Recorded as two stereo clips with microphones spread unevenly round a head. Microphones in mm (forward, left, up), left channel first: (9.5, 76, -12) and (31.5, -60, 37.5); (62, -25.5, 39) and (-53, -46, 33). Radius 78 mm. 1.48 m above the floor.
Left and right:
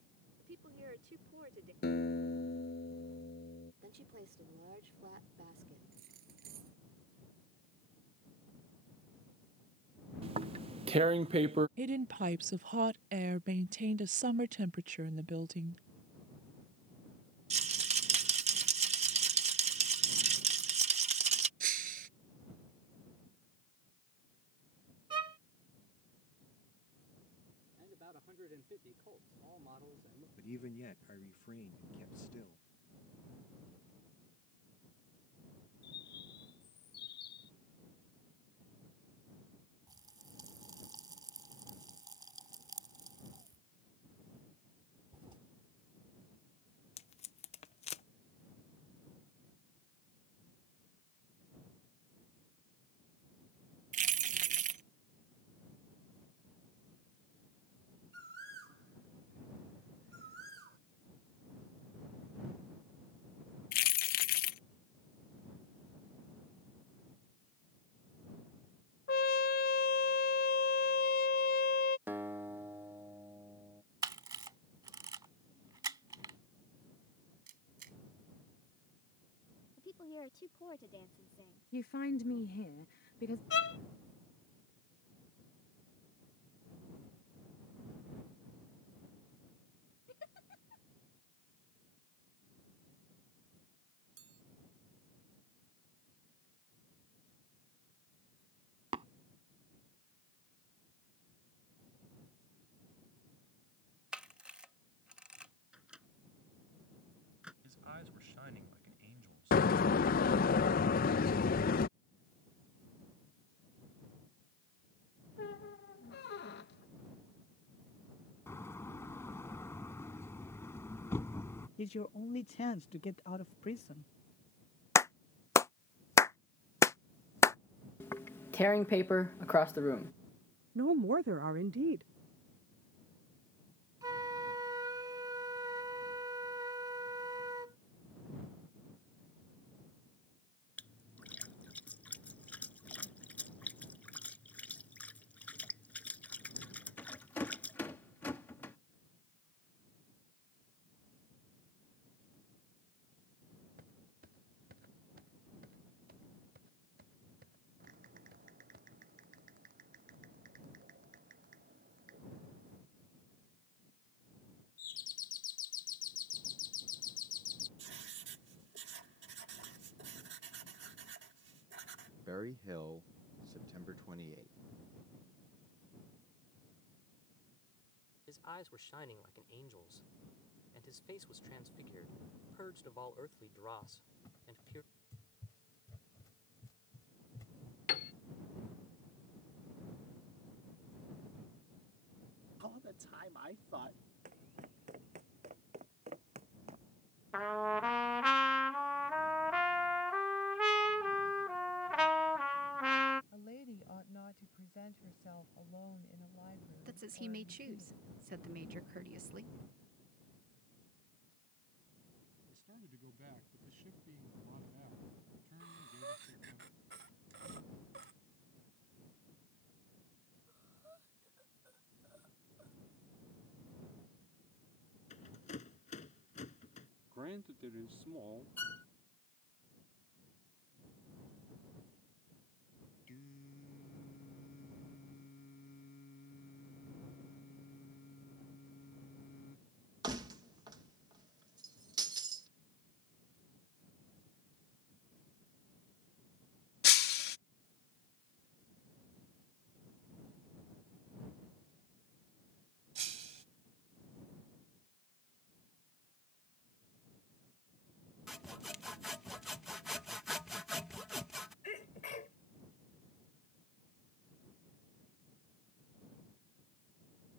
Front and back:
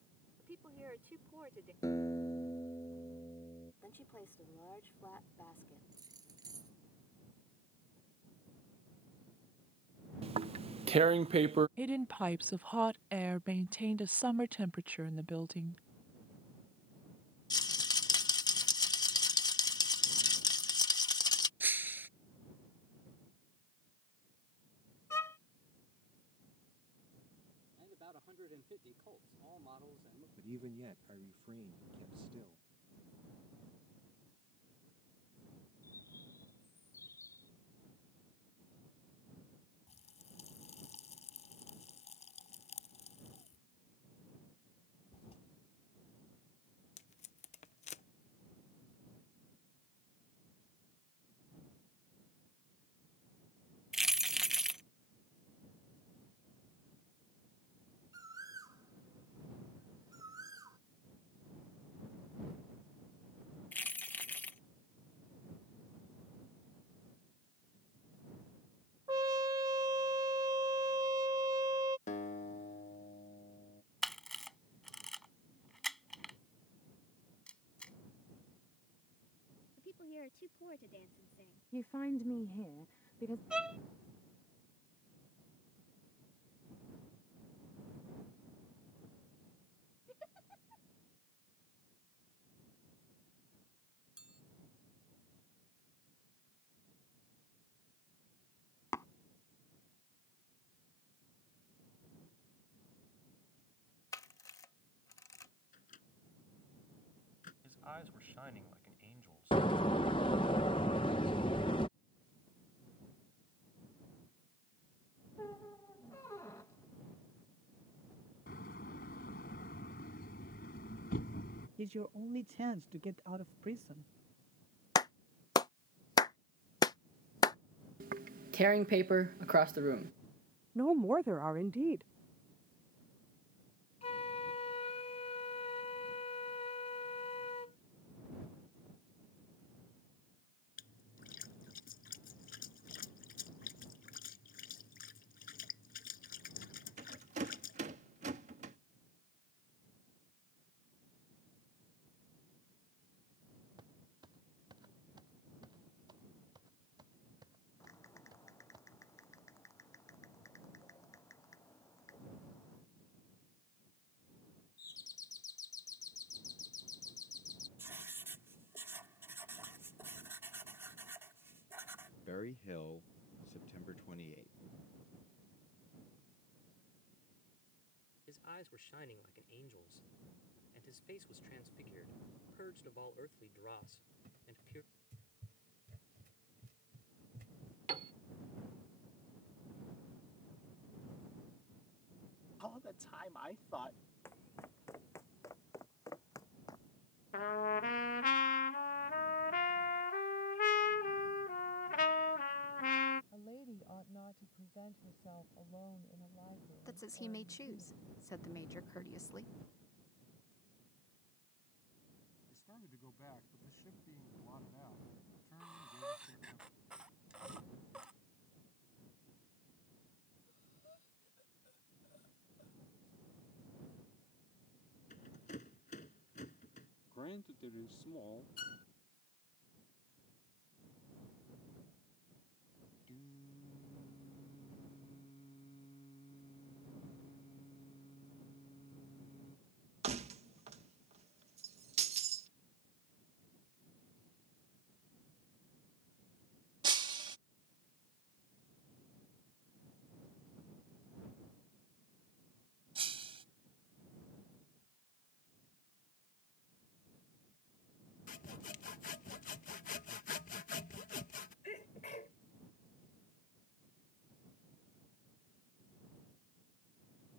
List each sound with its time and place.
0.4 s a woman speaking: 95° right
1.8 s a guitar: 80° left
3.8 s a woman speaking: 65° right
5.9 s keys jangling: 110° right
10.2 s tearing paper: 145° right
11.8 s a woman speaking: 90° right
17.5 s a rattle: 45° right
21.6 s breaking glass: 95° right
25.1 s a violin: 50° right
27.8 s a man speaking: 125° right
30.4 s a man speaking: 135° left
35.8 s a bird: 85° left
39.9 s a pop: 20° right
45.1 s a toilet flushing: 25° right
47.0 s tape being pulled: 55° left
53.9 s keys jangling: 80° right
58.1 s a bird: 110° right
63.7 s keys jangling: 80° left
69.1 s a trumpet: 125° left
72.1 s a guitar: 10° right
74.0 s a camera shutter: 75° right
77.5 s a camera shutter: 70° right
79.8 s a woman speaking: 30° left
81.7 s a woman speaking: 85° left
83.5 s a violin: 105° left
90.1 s a giggle: 95° left
94.2 s a chime: 85° right
98.9 s tapping: 50° right
104.1 s a camera shutter: 30° right
105.7 s a microwave: straight ahead
107.6 s a man speaking: 95° right
109.5 s a door slam: 65° left
115.4 s a squeak: 80° left
118.5 s a door slam: 25° left
121.8 s a man speaking: 145° left
125.0 s a clap: 5° left
128.0 s tearing paper: straight behind
130.8 s a woman speaking: 95° right
134.0 s a flute: 25° right
140.8 s a splash: 15° left
147.0 s a rattle: 165° right
153.8 s footsteps: 115° right; by 158.8 s 110° right
157.8 s typing on a keyboard: 55° right
164.8 s a doorbell: 75° left
167.8 s writing: 100° right
172.3 s a man speaking: 15° right
178.3 s a man speaking: 35° left
183.8 s a cupboard door: straight behind
187.9 s a piano: 140° left
192.6 s a man speaking: 70° right
194.2 s footsteps: 60° right; by 196.9 s 45° right
197.3 s a trumpet: 5° left
203.3 s a woman speaking: 70° left
206.8 s a woman speaking: 55° right
212.5 s a man speaking: 55° right
215.6 s breathing: 85° right
220.5 s breathing: 10° right
225.1 s a rattle: 55° left
227.1 s a man speaking: 30° right
228.6 s a violin: 20° left
233.1 s singing: 70° left
240.0 s keys jangling: 140° right
246.8 s breaking glass: 130° left
252.9 s breaking glass: 125° right
258.3 s sawing: 5° left
261.6 s a sneeze: 55° left